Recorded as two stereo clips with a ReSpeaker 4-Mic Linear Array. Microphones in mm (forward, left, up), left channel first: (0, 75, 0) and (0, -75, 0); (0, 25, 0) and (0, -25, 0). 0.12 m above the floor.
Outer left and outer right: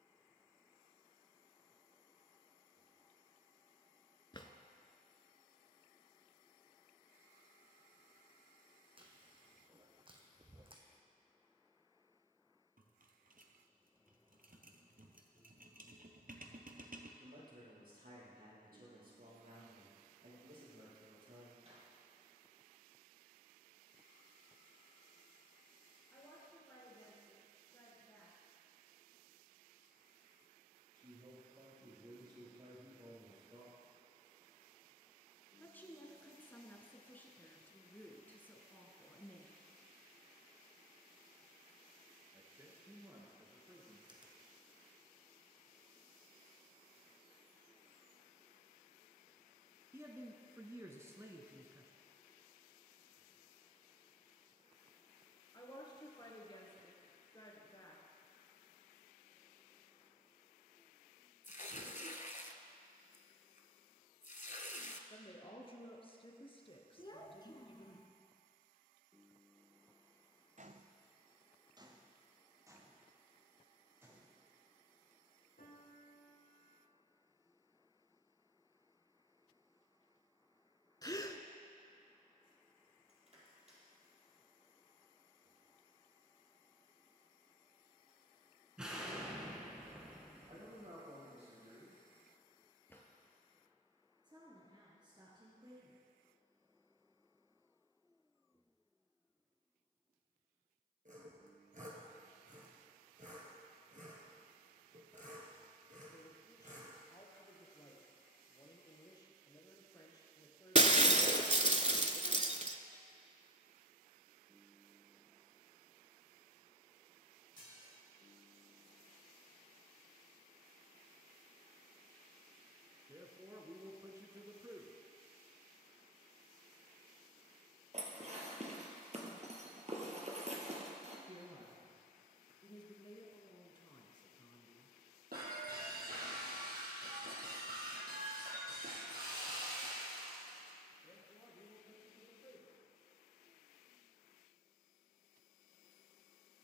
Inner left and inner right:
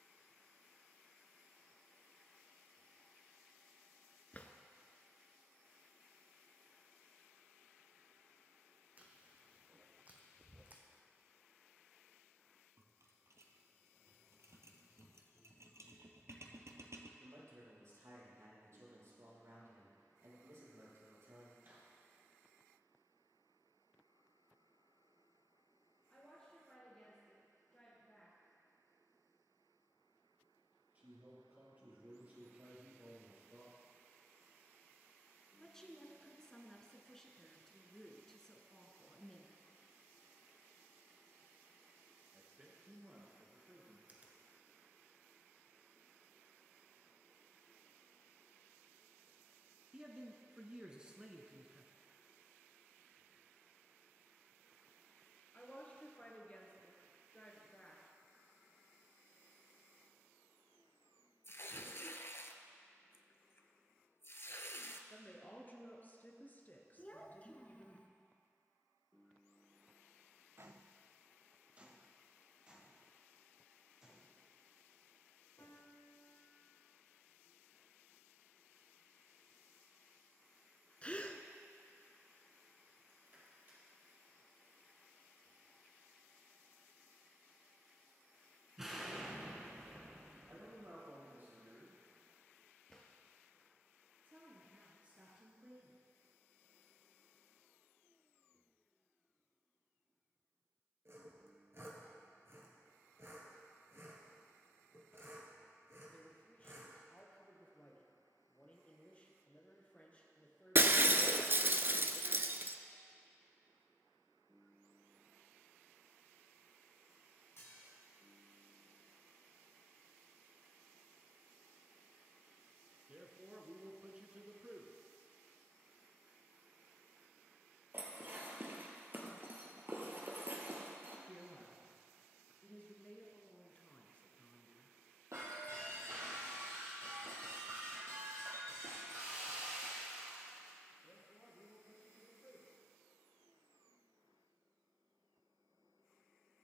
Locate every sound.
4.3 s a drawer: 30° left (ahead or behind), 0.7 m
9.0 s chewing: 35° right (ahead or behind), 1.2 m
12.8 s a rattle: 65° right (ahead or behind), 1.0 m
17.2 s a man speaking: 70° right (ahead or behind), 3.5 m
21.6 s a microwave: 40° right (ahead or behind), 3 m
26.1 s a woman speaking: 20° left (ahead or behind), 2 m
30.9 s a man speaking: 35° right (ahead or behind), 3 m
35.6 s a woman speaking: 10° left (ahead or behind), 1.1 m
42.3 s a man speaking: 20° right (ahead or behind), 2 m
44.1 s a finger snap: 30° right (ahead or behind), 1.3 m
49.9 s a man speaking: 20° right (ahead or behind), 1.1 m
55.5 s a woman speaking: 25° left (ahead or behind), 1.9 m
61.4 s tearing paper: 55° left (ahead or behind), 0.7 m
65.1 s a woman speaking: 35° left (ahead or behind), 1.6 m
67.0 s a child speaking: 30° left (ahead or behind), 1.0 m
70.6 s footsteps: 50° right (ahead or behind), 0.8 m; by 74.3 s 15° right (ahead or behind), 3 m
75.6 s a piano: 75° left (ahead or behind), 4 m
81.0 s a gasp: 25° left (ahead or behind), 0.6 m
83.1 s crushing: 45° right (ahead or behind), 4 m
88.8 s an explosion: 5° right (ahead or behind), 1.6 m
90.5 s a man speaking: 50° right (ahead or behind), 3.5 m
92.9 s a drawer: 15° left (ahead or behind), 1.6 m
94.2 s a woman speaking: 30° right (ahead or behind), 1.8 m
101.0 s sawing: 55° right (ahead or behind), 1.9 m
106.1 s a man speaking: 25° left (ahead or behind), 2.5 m
110.8 s breaking glass: 45° right (ahead or behind), 0.5 m
117.6 s dishes clattering: 55° left (ahead or behind), 4 m
123.1 s a man speaking: 20° right (ahead or behind), 1.1 m
127.9 s dishes clattering: 45° right (ahead or behind), 1.6 m
131.3 s a woman speaking: 35° right (ahead or behind), 2.5 m
132.6 s a woman speaking: 30° left (ahead or behind), 1.2 m
135.3 s breaking glass: 70° right (ahead or behind), 2 m
139.0 s sawing: 30° right (ahead or behind), 2.5 m
141.0 s a man speaking: 20° left (ahead or behind), 2.5 m